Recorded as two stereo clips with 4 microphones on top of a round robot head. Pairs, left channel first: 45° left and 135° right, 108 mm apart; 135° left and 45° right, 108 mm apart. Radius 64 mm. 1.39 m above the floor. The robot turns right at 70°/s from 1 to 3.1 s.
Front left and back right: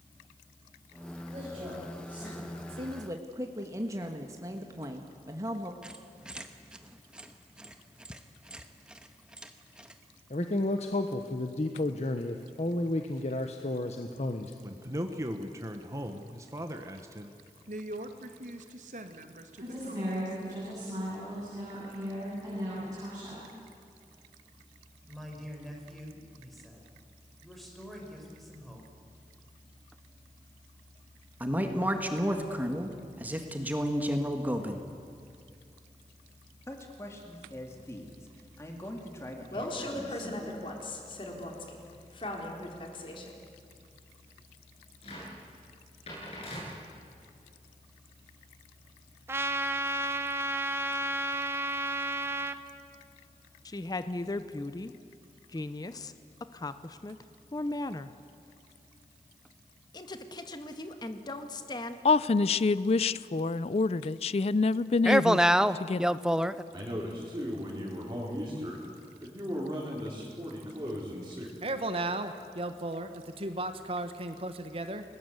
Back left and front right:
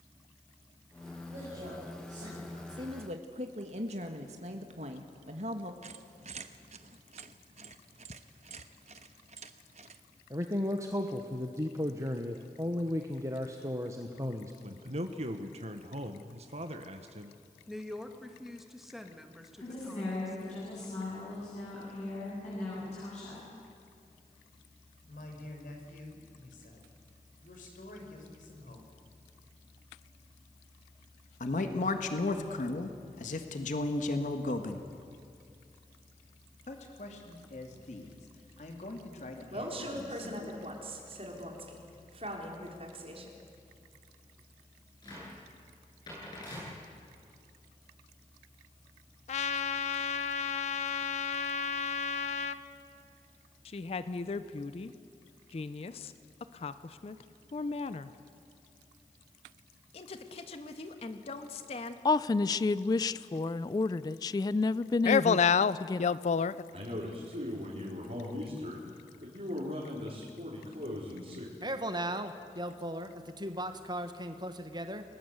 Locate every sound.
1.3 s a woman speaking: 85° right, 7.5 m; by 2.6 s 5° left, 7.5 m
2.7 s a woman speaking: 100° right, 1.6 m; by 5.7 s 70° right, 1.6 m
5.8 s a squeak: 55° right, 0.8 m
10.3 s a man speaking: 20° left, 1.2 m
14.6 s a man speaking: 70° right, 1.1 m
17.7 s a woman speaking: 130° right, 2 m
19.6 s a woman speaking: 165° left, 9 m
25.1 s a man speaking: 135° left, 5.5 m
31.4 s a man speaking: 150° left, 1.6 m
36.7 s a man speaking: 110° left, 2.5 m
39.5 s a woman speaking: 5° right, 4 m
45.0 s a cupboard door: 80° left, 9.5 m
49.3 s a trumpet: 155° left, 1.0 m
53.6 s a woman speaking: 100° left, 0.8 m
59.9 s a woman speaking: 95° left, 1.7 m
62.0 s a woman speaking: 80° left, 0.5 m
65.0 s a man speaking: 140° left, 0.7 m
66.7 s a man speaking: 70° right, 4 m
71.6 s a man speaking: 95° right, 1.4 m